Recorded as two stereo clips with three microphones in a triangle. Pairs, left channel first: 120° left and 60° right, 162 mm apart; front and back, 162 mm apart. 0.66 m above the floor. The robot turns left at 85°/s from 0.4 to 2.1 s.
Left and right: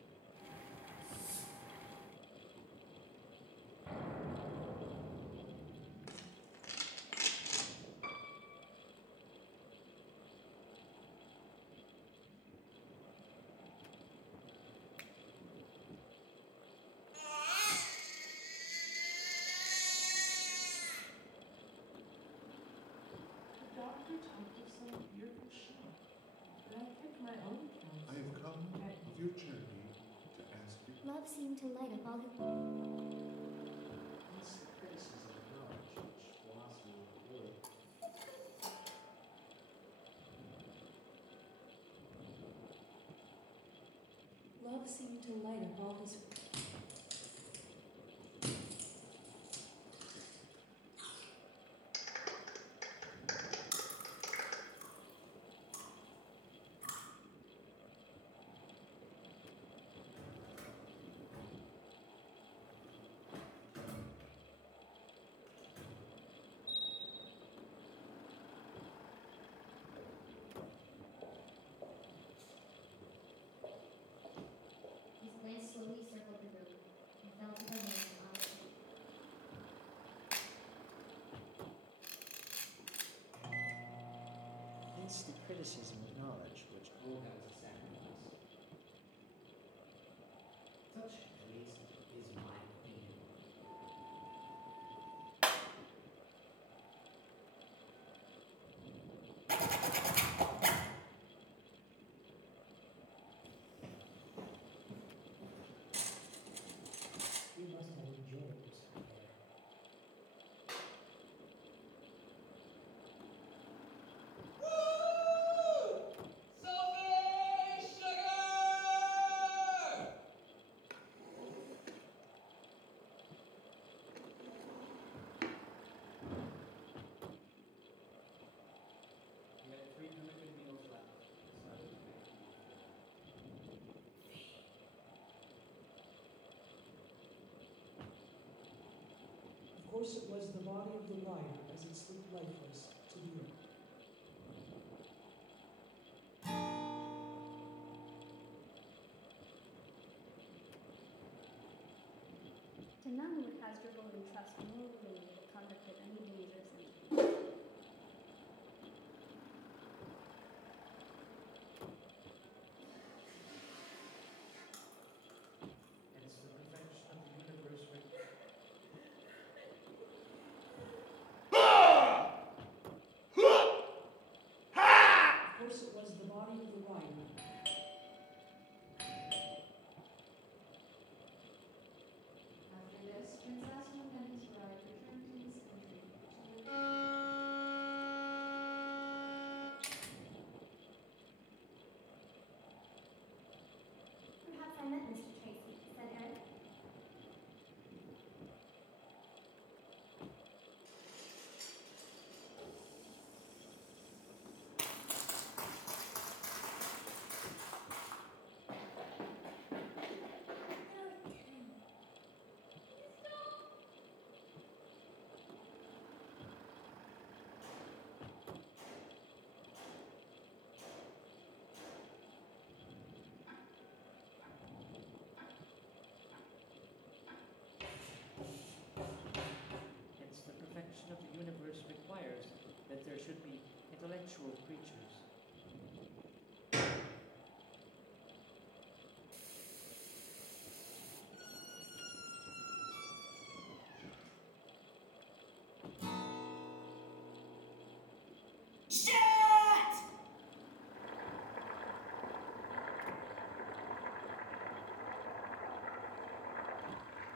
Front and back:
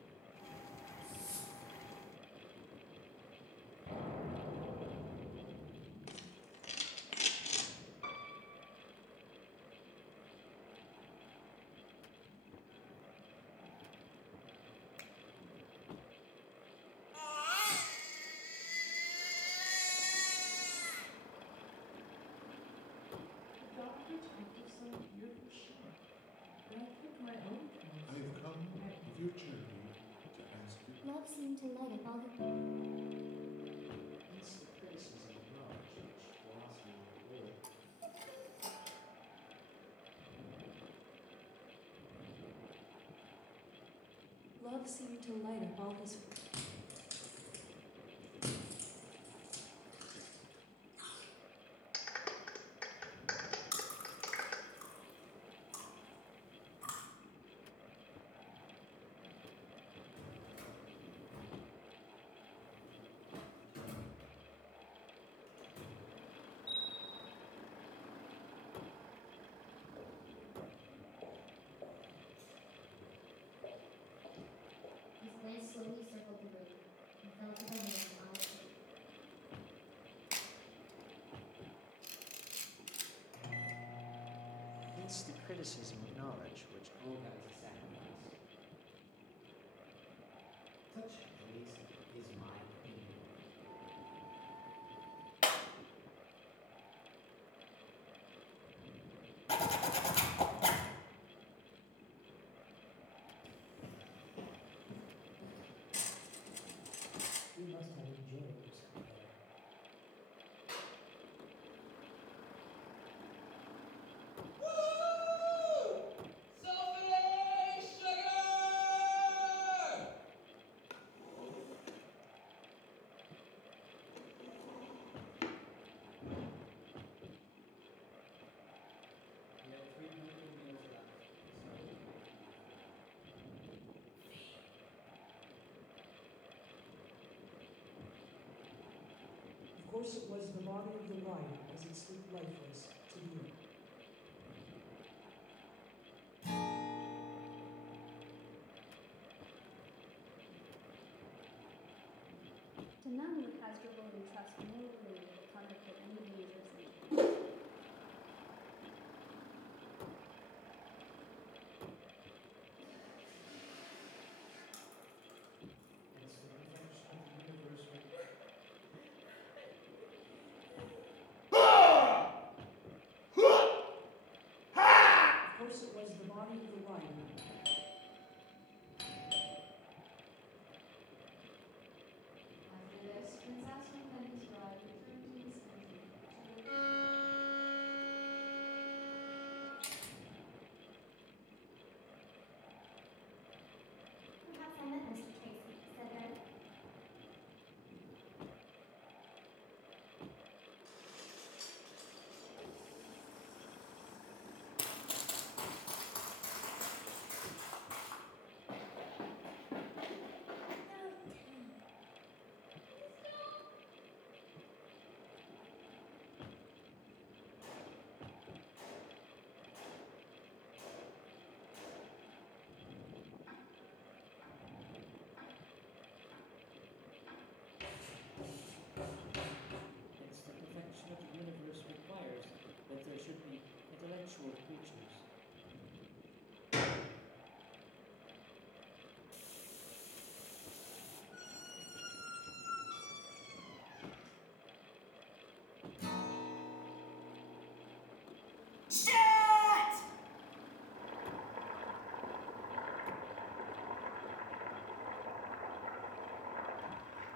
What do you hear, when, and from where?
1.0 s a whoosh: 130° left, 4 m; by 1.6 s 80° left, 4 m
3.9 s an explosion: 140° right, 2.5 m
6.1 s a rattle: 50° left, 0.7 m
8.0 s a piano: 45° right, 1.1 m
15.0 s a finger snap: 130° right, 0.5 m
17.1 s a baby crying: 80° right, 1.1 m
23.6 s a woman speaking: 35° left, 4.5 m
28.1 s a man speaking: 5° right, 1.3 m
31.0 s a woman speaking: 150° right, 1.1 m
32.4 s a guitar: 5° left, 0.9 m
34.3 s a man speaking: 155° right, 1.4 m
37.6 s a chime: 165° left, 0.6 m
44.6 s a woman speaking: 90° right, 1.6 m
46.3 s chewing: 110° right, 1.9 m
51.9 s a clap: 80° left, 1.0 m
53.7 s chewing: 70° right, 3 m
60.2 s a drawer: 25° left, 3 m
66.7 s a bell: 45° left, 4.5 m
69.8 s footsteps: 95° left, 2.0 m; by 75.0 s 20° right, 2 m
75.2 s a woman speaking: 75° left, 3.5 m
77.6 s a camera shutter: 160° right, 0.7 m
83.3 s a microwave: 15° left, 0.7 m
85.0 s a man speaking: 90° right, 0.7 m
87.0 s a man speaking: 105° left, 1.2 m
90.9 s a man speaking: 70° left, 4.5 m
93.6 s a flute: 135° right, 1.0 m
95.4 s breaking glass: 20° left, 0.7 m
99.5 s a zipper: 50° right, 0.9 m
103.4 s footsteps: 50° left, 0.8 m; by 106.6 s 25° right, 2 m
105.9 s cutlery clinking: 20° right, 0.6 m
107.5 s a man speaking: 50° right, 1.4 m
110.7 s a clap: 30° left, 4 m
114.6 s a shout: 55° left, 4.5 m
120.9 s a drawer: 45° right, 0.6 m
126.2 s a thud: 20° left, 2.5 m
129.6 s a man speaking: 20° left, 2.5 m
134.1 s whispering: 30° left, 3.5 m
139.8 s a woman speaking: 110° right, 2 m
146.4 s a guitar: 30° left, 2 m
153.0 s a woman speaking: 155° left, 1.1 m
157.1 s a whoosh: 155° left, 0.9 m
162.7 s a toilet flushing: 65° left, 3.5 m
164.7 s chewing: 35° left, 1.8 m
166.1 s a man speaking: 25° left, 3 m
168.1 s laughter: 60° right, 3 m
171.5 s a scream: 40° left, 0.9 m
175.4 s a woman speaking: 75° right, 1.7 m
177.4 s a doorbell: 45° left, 1.5 m
182.7 s a woman speaking: 90° left, 2.5 m
186.7 s a violin: 170° left, 1.1 m
189.8 s a camera shutter: 155° right, 1.0 m
194.4 s a woman speaking: 45° left, 4.5 m
200.8 s dishes clattering: 95° left, 2 m
202.6 s a running tap: 60° left, 2.5 m
204.8 s running footsteps: 40° left, 0.8 m; by 210.8 s 60° left, 5 m
210.9 s a child speaking: 90° right, 1.5 m
212.9 s crying: 45° left, 2.5 m
217.6 s a gunshot: 75° left, 4 m
223.5 s ticking: 75° left, 2.5 m
227.8 s writing: 10° right, 2.5 m
230.2 s a man speaking: 155° right, 1.1 m
236.7 s a gunshot: 35° right, 1.7 m
239.3 s frying: 45° right, 0.7 m
241.3 s a squeak: 95° left, 2.0 m
246.0 s a guitar: 5° right, 2.5 m
248.9 s a shout: 65° right, 1.5 m
250.8 s boiling: 135° left, 0.8 m